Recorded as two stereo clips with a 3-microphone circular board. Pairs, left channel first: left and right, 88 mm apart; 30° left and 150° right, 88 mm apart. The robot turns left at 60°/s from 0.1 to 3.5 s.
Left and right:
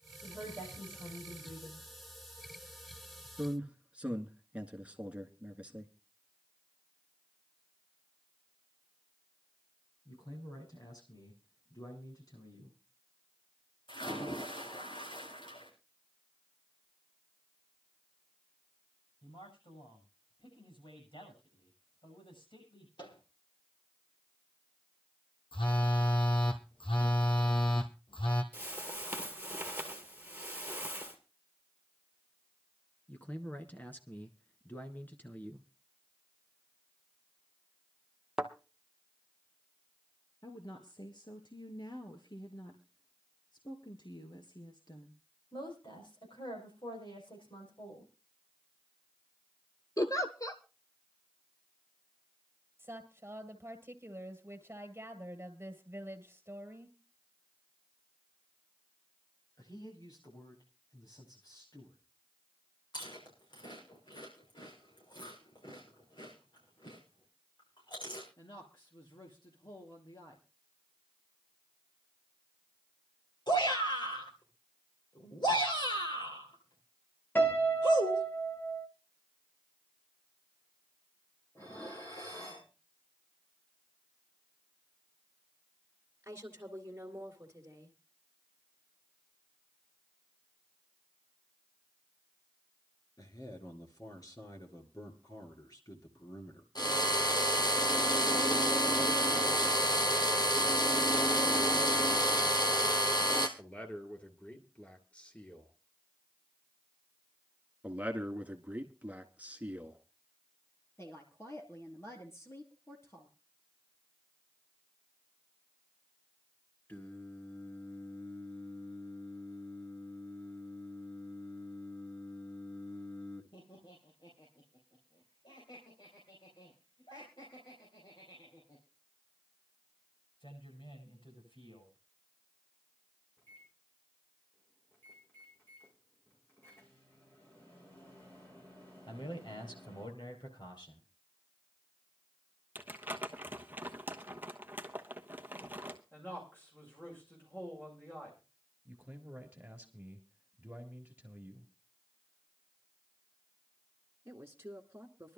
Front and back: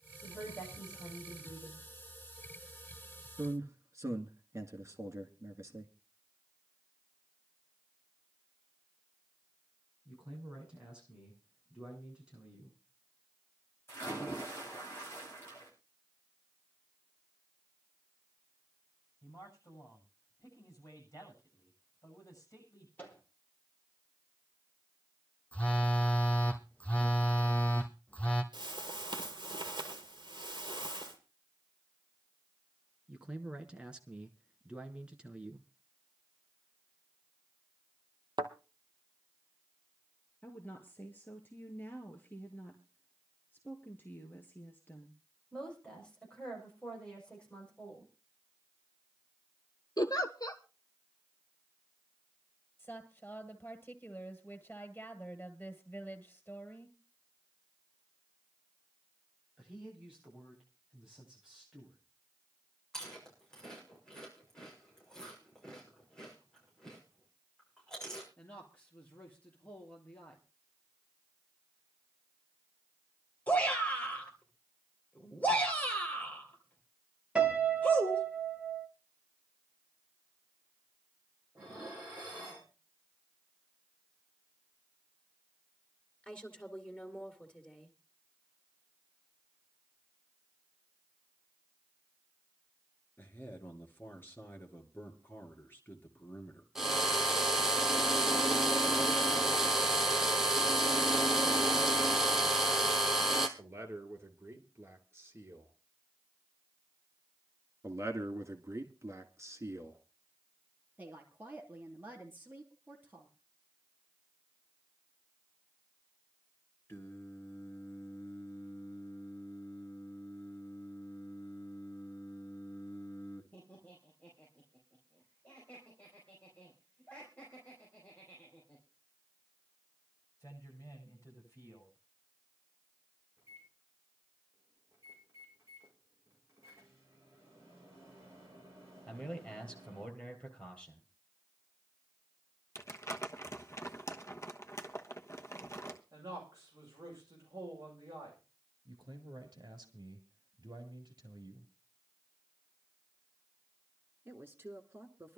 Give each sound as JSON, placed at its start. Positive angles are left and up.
{"t": 0.2, "sound": "a woman speaking", "azimuth_deg": -30, "distance_m": 6.0}
{"t": 3.4, "sound": "a man speaking", "azimuth_deg": -145, "distance_m": 1.6}
{"t": 10.1, "sound": "a man speaking", "azimuth_deg": 130, "distance_m": 8.0}
{"t": 13.9, "sound": "a splash", "azimuth_deg": 90, "distance_m": 8.0}
{"t": 19.2, "sound": "a man speaking", "azimuth_deg": 80, "distance_m": 7.5}
{"t": 23.0, "sound": "a microwave", "azimuth_deg": 95, "distance_m": 3.0}
{"t": 25.5, "sound": "a phone buzzing", "azimuth_deg": 105, "distance_m": 1.3}
{"t": 28.5, "sound": "a whoosh", "azimuth_deg": -155, "distance_m": 2.0}
{"t": 33.1, "sound": "a man speaking", "azimuth_deg": 140, "distance_m": 1.4}
{"t": 38.4, "sound": "a thud", "azimuth_deg": -170, "distance_m": 1.1}
{"t": 40.4, "sound": "a woman speaking", "azimuth_deg": 90, "distance_m": 2.0}
{"t": 45.5, "sound": "a woman speaking", "azimuth_deg": 110, "distance_m": 6.0}
{"t": 50.0, "sound": "a giggle", "azimuth_deg": 55, "distance_m": 1.0}
{"t": 52.8, "sound": "a woman speaking", "azimuth_deg": -35, "distance_m": 2.0}
{"t": 59.6, "sound": "a man speaking", "azimuth_deg": 130, "distance_m": 9.5}
{"t": 62.9, "sound": "chewing", "azimuth_deg": 110, "distance_m": 6.5}
{"t": 68.4, "sound": "a man speaking", "azimuth_deg": 100, "distance_m": 2.5}
{"t": 73.5, "sound": "a shout", "azimuth_deg": 100, "distance_m": 3.0}
{"t": 77.3, "sound": "a piano", "azimuth_deg": 140, "distance_m": 1.9}
{"t": 81.5, "sound": "dishes clattering", "azimuth_deg": 140, "distance_m": 6.5}
{"t": 86.2, "sound": "a woman speaking", "azimuth_deg": -35, "distance_m": 2.0}
{"t": 93.2, "sound": "a man speaking", "azimuth_deg": 85, "distance_m": 2.0}
{"t": 96.8, "sound": "a drill", "azimuth_deg": 125, "distance_m": 1.7}
{"t": 103.6, "sound": "a man speaking", "azimuth_deg": 160, "distance_m": 2.5}
{"t": 107.8, "sound": "a man speaking", "azimuth_deg": -150, "distance_m": 1.7}
{"t": 111.0, "sound": "a woman speaking", "azimuth_deg": 145, "distance_m": 2.5}
{"t": 116.9, "sound": "singing", "azimuth_deg": 50, "distance_m": 1.9}
{"t": 123.5, "sound": "laughter", "azimuth_deg": 100, "distance_m": 4.0}
{"t": 130.4, "sound": "a man speaking", "azimuth_deg": 85, "distance_m": 9.5}
{"t": 133.4, "sound": "a microwave", "azimuth_deg": 155, "distance_m": 6.0}
{"t": 139.1, "sound": "a man speaking", "azimuth_deg": 105, "distance_m": 3.5}
{"t": 142.8, "sound": "crumpling", "azimuth_deg": -25, "distance_m": 1.1}
{"t": 146.1, "sound": "a man speaking", "azimuth_deg": 160, "distance_m": 7.5}
{"t": 148.8, "sound": "a man speaking", "azimuth_deg": -155, "distance_m": 2.5}
{"t": 154.2, "sound": "a woman speaking", "azimuth_deg": -120, "distance_m": 1.7}